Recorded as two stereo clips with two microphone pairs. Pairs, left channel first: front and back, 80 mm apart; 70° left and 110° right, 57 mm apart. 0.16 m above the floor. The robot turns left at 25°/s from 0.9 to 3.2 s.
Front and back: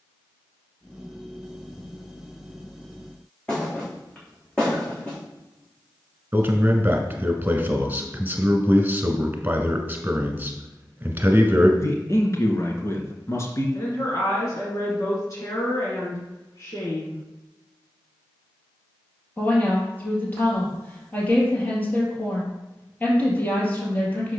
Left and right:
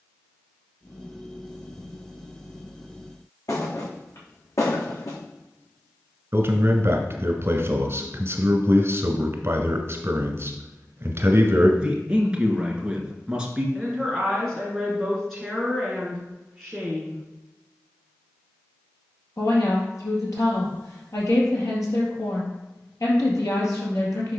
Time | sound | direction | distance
3.5 | a thud | 80° left | 3.5 m
6.3 | a man speaking | 120° right | 1.5 m
11.8 | a man speaking | 40° right | 1.9 m
13.8 | a woman speaking | 20° right | 2.5 m
19.4 | a woman speaking | 70° left | 3.5 m